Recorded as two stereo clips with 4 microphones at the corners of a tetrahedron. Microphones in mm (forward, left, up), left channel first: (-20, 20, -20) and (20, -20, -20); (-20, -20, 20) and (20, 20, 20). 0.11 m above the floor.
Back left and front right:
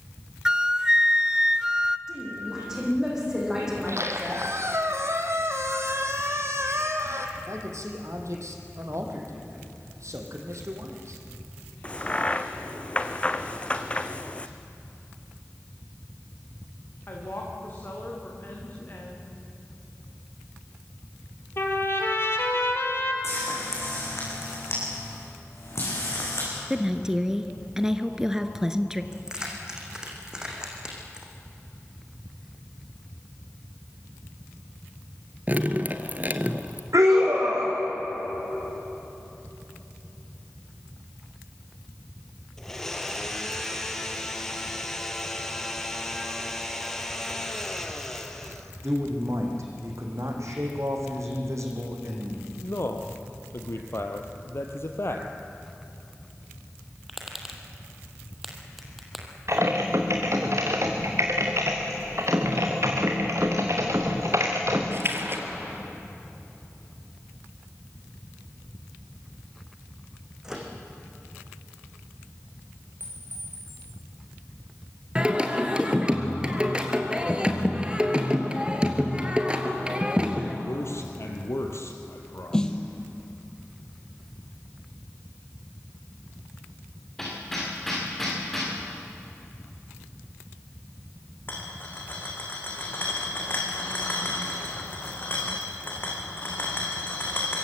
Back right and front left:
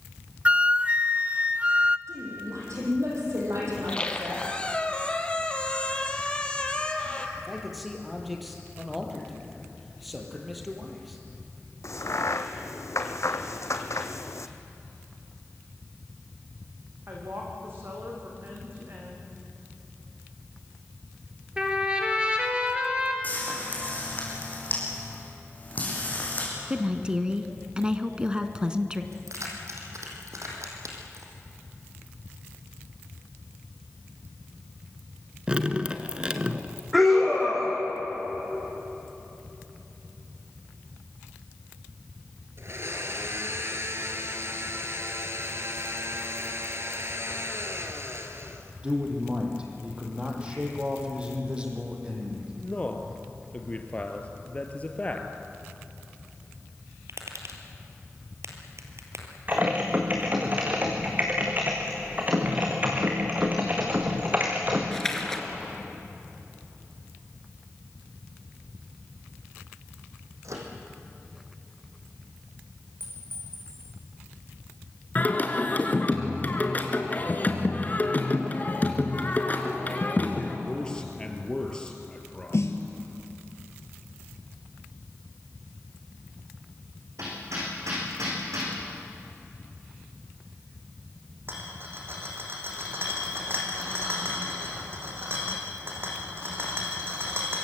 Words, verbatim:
Martin looks to light my sir. I could see objects unaltered. So could Mister Wise. I walked the cellar from end to end. Good night, dearie, and I hope you'll have pleasant dreams. Do what you might, you could not shake off his invisible enemy. No, agreed Fire. That is a fact.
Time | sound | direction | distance
0.5 | a flute | 15° left | 0.7 m
2.1 | a woman speaking | 35° left | 6 m
3.7 | a squeak | 70° right | 1.9 m
7.4 | a man speaking | 45° right | 4 m
11.8 | a crack | 155° right | 1.4 m
17.1 | a woman speaking | 90° left | 7 m
21.6 | a trumpet | 110° left | 3 m
23.2 | frying | 165° left | 6.5 m
26.7 | a woman speaking | 10° left | 1.2 m
29.1 | keys jangling | 35° left | 4 m
35.5 | dripping | 15° right | 1.1 m
36.9 | a scream | 45° right | 5.5 m
42.6 | a blender | 55° left | 2.0 m
48.8 | a man speaking | 25° right | 5 m
52.6 | a man speaking | 165° left | 2.5 m
57.1 | tapping | 45° left | 3 m
59.5 | typing on a keyboard | 15° right | 3.5 m
64.9 | a splash | 60° right | 2 m
70.4 | a microwave | 35° left | 4 m
73.0 | a clink | 10° right | 5.5 m
75.2 | singing | 105° right | 2.0 m
80.7 | a man speaking | 150° left | 2.5 m
82.5 | a snare drum | 150° right | 1.6 m
87.2 | hammering | 55° left | 8 m
91.5 | a rattle | 85° left | 4.5 m